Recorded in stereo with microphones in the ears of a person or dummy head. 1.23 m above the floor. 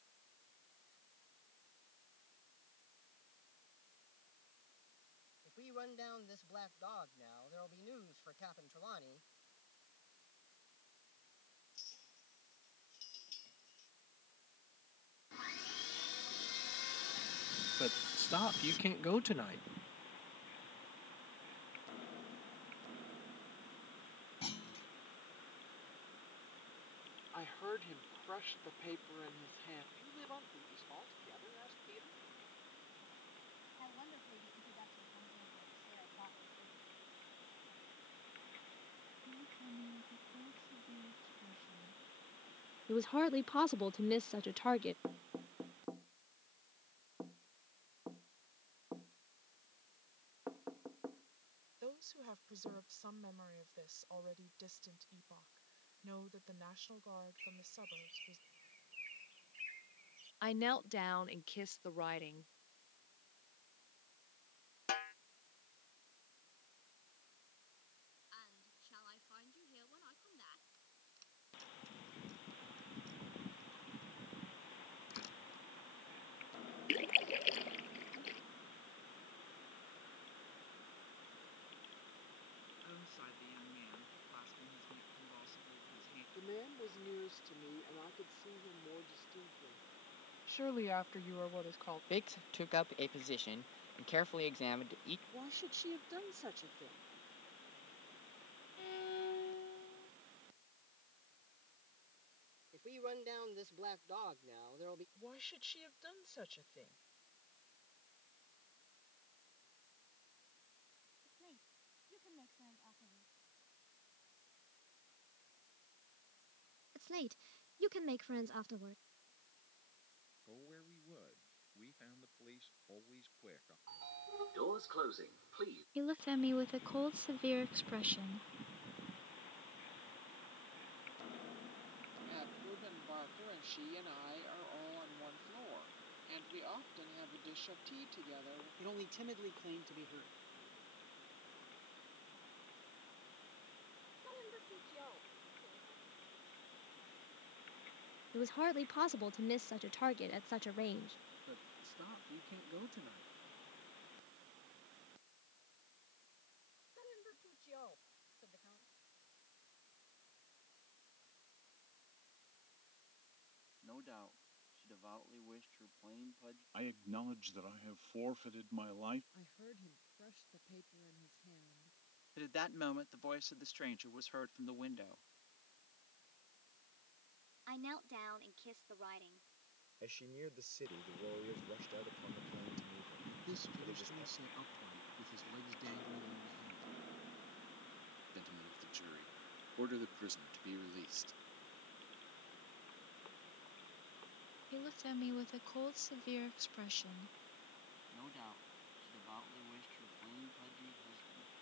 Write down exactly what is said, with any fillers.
If we run down this black dog now, there will be news for Captain Trelawney. But stop, you can't go tonight. I heard him crush the paper in his hand. You live on Phoebe's Hall together? Asked Peter. I wonder if maybe introduction comes in like Sarah thought it would. It was hardly possible to miss such a target. Those who have preserved some memory of this already distant epoch know that the National Guard from the suburbs was... I knelt down and kissed the writing. And shall I find you here when I come back? Oh, sighed the young man, clasping his neck convulsively with his hand. The man was nearest to me, and I could see him more distinctly. Surely after you are what is called... Biggs took up a position and carefully examined each... Why should she have done such a thing? If we run down this black dog now, there will be... Why should she have done such a thing? It's late. You can make friends afterwards. It's late. You can make friends afterward. Go where we would, we found the police always quick. Doors closing, please. He looked at me with a cold, severe expression. Reuben Barker and she and I are all on one floor, and we often have a dish of tea together. It only timidly claimed to be heard. It was hardly possible to miss such a target at such a range. But stop, you can't go tonight. Said the Count. No doubt, she devoutly wished her plain pudgy... I acknowledge that I have forfeited my life. I heard him crush the paper in his hand. But at that moment, the voice of the stranger was heard from the window. I knelt down and kissed the writing. As she neared the city, the warriors rushed out upon the plain to meet her. At this, Featherstone sat upright, with his legs dangling on the hay. Gentlemen of the jury, order the prisoner to be released. He looked at me with a cold, severe expression. No doubt, she devoutly wished her plain, pudgy husband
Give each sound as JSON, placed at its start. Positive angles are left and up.
{"t": 5.5, "sound": "a man speaking", "side_deg": 90}
{"t": 11.8, "sound": "a clink", "side_deg": 50}
{"t": 15.3, "sound": "sawing", "side_deg": 65}
{"t": 17.8, "sound": "a man speaking", "side_deg": 15}
{"t": 24.4, "sound": "a clunk", "side_deg": 25}
{"t": 27.3, "sound": "a woman speaking", "side_deg": 10}
{"t": 29.9, "sound": "a man speaking", "side_deg": 0}
{"t": 33.8, "sound": "a woman speaking", "side_deg": 35}
{"t": 39.2, "sound": "a woman speaking", "side_deg": -40}
{"t": 42.9, "sound": "a woman speaking", "side_deg": 5}
{"t": 45.0, "sound": "knocking", "side_deg": -15}
{"t": 51.8, "sound": "a woman speaking", "side_deg": -75}
{"t": 57.4, "sound": "a bird", "side_deg": -45}
{"t": 60.4, "sound": "a woman speaking", "side_deg": 50}
{"t": 64.9, "sound": "a snare drum", "side_deg": 45}
{"t": 68.3, "sound": "a woman speaking", "side_deg": 60}
{"t": 70.7, "sound": "a crack", "side_deg": -65}
{"t": 75.1, "sound": "tearing paper", "side_deg": 55}
{"t": 76.9, "sound": "a splash", "side_deg": 45}
{"t": 82.8, "sound": "a woman speaking", "side_deg": 65}
{"t": 86.3, "sound": "a woman speaking", "side_deg": 25}
{"t": 90.5, "sound": "a woman speaking", "side_deg": 10}
{"t": 92.1, "sound": "a man speaking", "side_deg": 30}
{"t": 95.3, "sound": "a woman speaking", "side_deg": -15}
{"t": 98.8, "sound": "a violin", "side_deg": 65}
{"t": 102.7, "sound": "a man speaking", "side_deg": -40}
{"t": 105.2, "sound": "a woman speaking", "side_deg": 5}
{"t": 111.2, "sound": "a woman speaking", "side_deg": 0}
{"t": 117.0, "sound": "a woman speaking", "side_deg": -65}
{"t": 120.5, "sound": "a man speaking", "side_deg": 0}
{"t": 123.9, "sound": "a sliding door", "side_deg": -65}
{"t": 126.0, "sound": "a woman speaking", "side_deg": -5}
{"t": 132.3, "sound": "a woman speaking", "side_deg": -35}
{"t": 138.8, "sound": "a man speaking", "side_deg": -50}
{"t": 144.2, "sound": "a woman speaking", "side_deg": -5}
{"t": 148.3, "sound": "a woman speaking", "side_deg": 50}
{"t": 151.5, "sound": "a man speaking", "side_deg": -80}
{"t": 157.0, "sound": "a woman speaking", "side_deg": 60}
{"t": 163.8, "sound": "a man speaking", "side_deg": -5}
{"t": 166.7, "sound": "a man speaking", "side_deg": -40}
{"t": 169.3, "sound": "a woman speaking", "side_deg": 75}
{"t": 172.4, "sound": "a woman speaking", "side_deg": 85}
{"t": 177.7, "sound": "a woman speaking", "side_deg": -60}
{"t": 180.0, "sound": "a man speaking", "side_deg": -50}
{"t": 183.3, "sound": "a man speaking", "side_deg": -80}
{"t": 188.3, "sound": "a man speaking", "side_deg": -75}
{"t": 194.7, "sound": "a woman speaking", "side_deg": 75}
{"t": 198.1, "sound": "a man speaking", "side_deg": 0}